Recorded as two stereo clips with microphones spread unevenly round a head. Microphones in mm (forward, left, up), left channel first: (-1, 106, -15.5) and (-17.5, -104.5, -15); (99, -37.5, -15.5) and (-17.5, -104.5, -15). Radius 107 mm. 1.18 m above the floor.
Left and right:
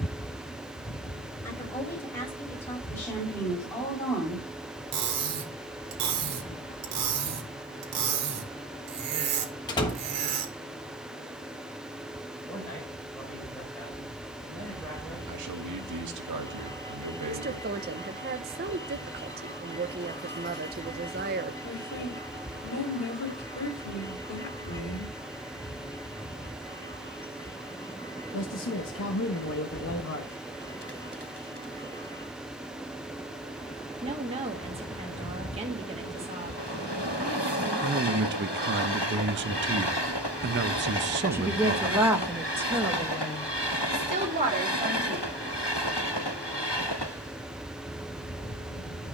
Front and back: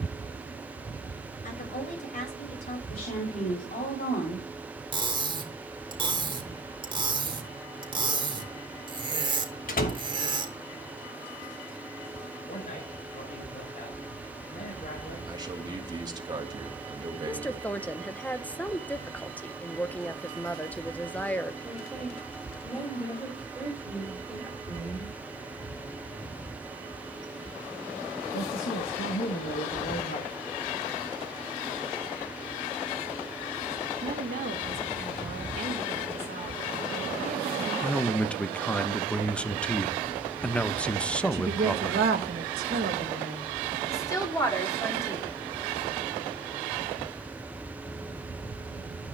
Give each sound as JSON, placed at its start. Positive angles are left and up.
{"t": 1.4, "sound": "a woman speaking", "azimuth_deg": 5, "distance_m": 5.5}
{"t": 2.9, "sound": "a woman speaking", "azimuth_deg": 5, "distance_m": 3.0}
{"t": 4.9, "sound": "cutlery clinking", "azimuth_deg": -95, "distance_m": 2.0}
{"t": 9.7, "sound": "a door slam", "azimuth_deg": 15, "distance_m": 1.3}
{"t": 12.5, "sound": "a man speaking", "azimuth_deg": 5, "distance_m": 4.5}
{"t": 15.3, "sound": "a man speaking", "azimuth_deg": -90, "distance_m": 1.7}
{"t": 17.3, "sound": "a woman speaking", "azimuth_deg": -50, "distance_m": 0.8}
{"t": 21.6, "sound": "a woman speaking", "azimuth_deg": 120, "distance_m": 2.5}
{"t": 28.3, "sound": "a man speaking", "azimuth_deg": 50, "distance_m": 1.1}
{"t": 34.0, "sound": "a woman speaking", "azimuth_deg": -155, "distance_m": 1.7}
{"t": 37.8, "sound": "a man speaking", "azimuth_deg": -50, "distance_m": 0.8}
{"t": 41.3, "sound": "a woman speaking", "azimuth_deg": -175, "distance_m": 1.5}
{"t": 43.9, "sound": "a woman speaking", "azimuth_deg": -35, "distance_m": 3.0}